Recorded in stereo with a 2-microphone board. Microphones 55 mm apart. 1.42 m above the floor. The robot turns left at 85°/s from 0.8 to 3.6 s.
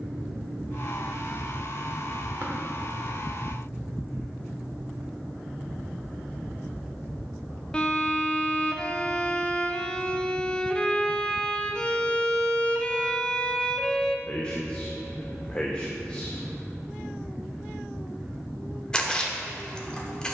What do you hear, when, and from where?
2.4 s tapping: 50° right (ahead or behind), 1.5 m; by 2.5 s 55° right (ahead or behind), 1.5 m
7.7 s a violin: 15° left (ahead or behind), 0.6 m
14.3 s a man speaking: 20° left (ahead or behind), 0.7 m
18.9 s a splash: 20° left (ahead or behind), 1.0 m